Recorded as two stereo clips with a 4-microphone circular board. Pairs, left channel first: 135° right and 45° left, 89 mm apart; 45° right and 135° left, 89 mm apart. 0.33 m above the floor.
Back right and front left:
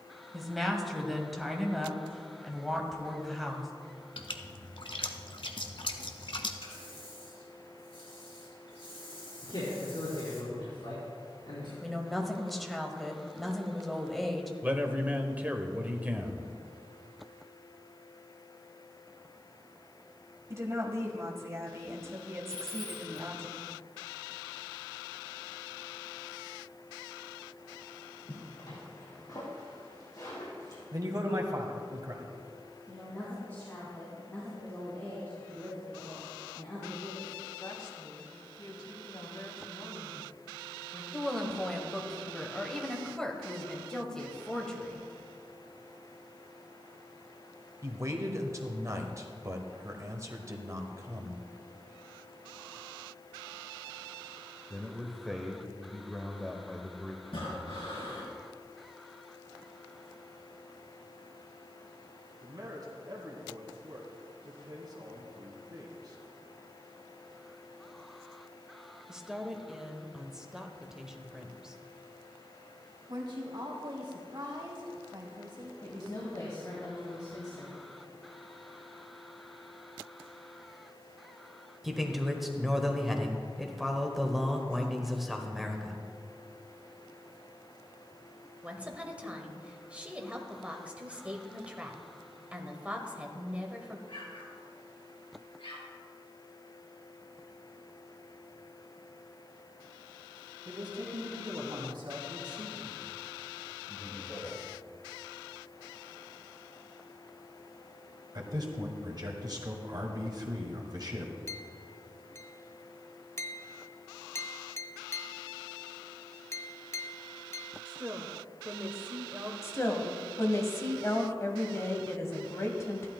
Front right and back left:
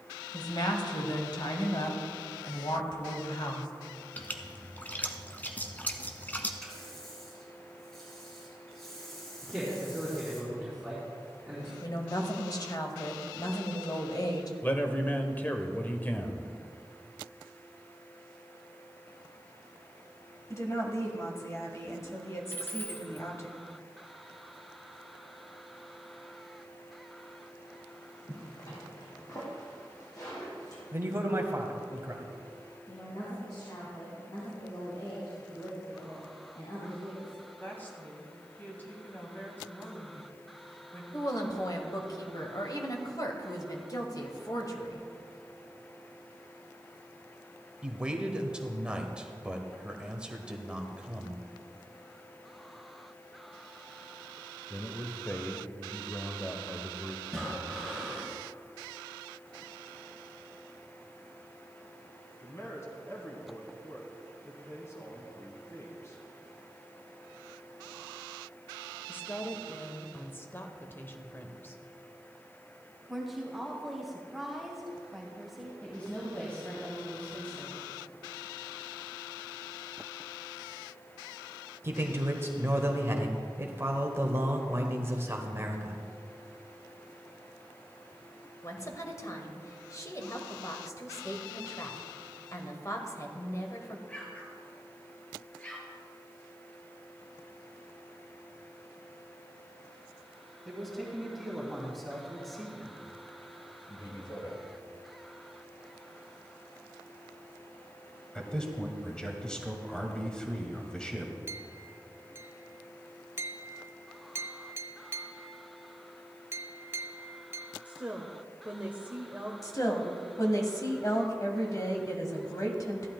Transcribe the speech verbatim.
His master then tied him up and walked toward the house. We know nothing of his childhood, nothing of his old age. Let every man carry what he can. He did not leave Maudesley Abbey until he had succeeded in the object. Then you go to my father, he cried. You know nothing of his childhood, nothing of his old age, he lived before, and other years. Lastly, he had taken a rare promotion. Who will employ a bookkeeper or even a clerk who has been guilty of forgery? He waited until night, but her answer did not come. Then it would fade and be drowned out by the breeze. The merit of every poet's work depends on three things. He started in on stock quotation printers. Weren't you awfully surprised? Cried Percy. It was no place for an unused system. Keeping to its northerly heading, it followed the long windings of South America. Once upon a time, she had helped the fox to escape from the trap, and the fox had never forgotten. It was taking a deal upon himself to exceed him. At this point, projectoscope R B three of the ship. Still, when they see elk, still, when they see elk every day, it is a great temptation.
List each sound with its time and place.
0.3 s a woman speaking: 45° right, 1.7 m
4.2 s a splash: 115° right, 0.9 m
6.6 s a running tap: 130° right, 4 m
9.4 s a man speaking: 135° right, 4 m
11.8 s a woman speaking: 45° right, 1.4 m
14.6 s a man speaking: 5° right, 0.9 m
20.5 s a woman speaking: straight ahead, 1.6 m
22.5 s a dropped coin: 20° left, 1.6 m
28.3 s a zipper: 90° right, 4 m
30.9 s a man speaking: 80° left, 1.5 m
32.9 s a woman speaking: 70° right, 3.5 m
37.6 s a woman speaking: 110° right, 2.5 m
41.1 s a woman speaking: 55° right, 1.6 m
47.8 s a man speaking: 65° left, 1.2 m
54.7 s a man speaking: 45° right, 0.9 m
57.2 s breathing: 130° right, 3.5 m
62.4 s a man speaking: 10° left, 2.5 m
69.1 s a woman speaking: 30° right, 0.9 m
73.1 s a woman speaking: 45° left, 1.9 m
75.8 s a woman speaking: 115° right, 2.5 m
81.8 s a man speaking: 130° left, 1.1 m
88.6 s a woman speaking: 25° right, 1.3 m
94.1 s an explosion: 120° right, 2.5 m
100.7 s a man speaking: 40° left, 2.5 m
103.9 s a man speaking: 75° right, 3.5 m
108.3 s a man speaking: 35° left, 1.7 m
111.5 s a clink: straight behind, 0.7 m
117.8 s a woman speaking: 90° left, 0.9 m
119.6 s a woman speaking: 85° right, 1.6 m